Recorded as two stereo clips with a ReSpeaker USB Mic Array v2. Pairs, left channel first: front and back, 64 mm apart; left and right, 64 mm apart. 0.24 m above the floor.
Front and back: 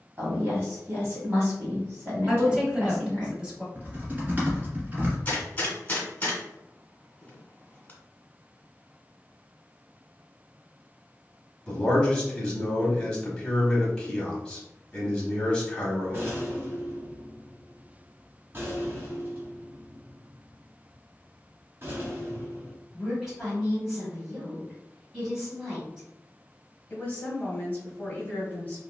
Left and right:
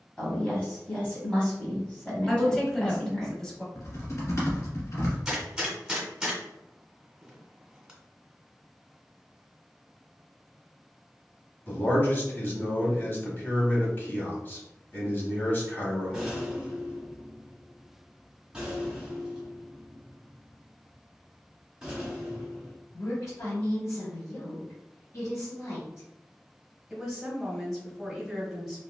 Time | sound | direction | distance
0.2 | a woman speaking | 155° left | 1.9 m
2.3 | a woman speaking | 155° left | 1.0 m
3.8 | typing on a keyboard | 120° left | 1.7 m
5.2 | a gunshot | 15° right | 1.5 m
11.7 | a man speaking | 65° left | 1.2 m
16.1 | a rattle | 160° right | 1.1 m
22.9 | a woman speaking | 95° left | 1.7 m
26.9 | a woman speaking | straight ahead | 1.6 m